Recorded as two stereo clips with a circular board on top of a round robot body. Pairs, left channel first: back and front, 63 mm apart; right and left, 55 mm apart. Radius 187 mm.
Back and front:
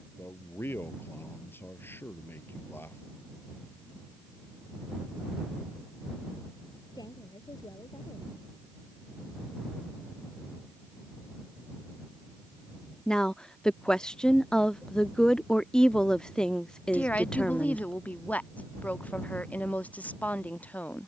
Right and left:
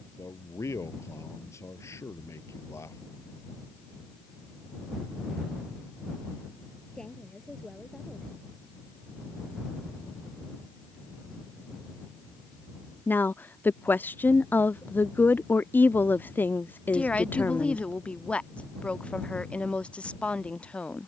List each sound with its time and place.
0.2 s a man speaking: 125° right
7.0 s a woman speaking: 170° right
13.1 s a woman speaking: 110° right
16.9 s a woman speaking: 140° right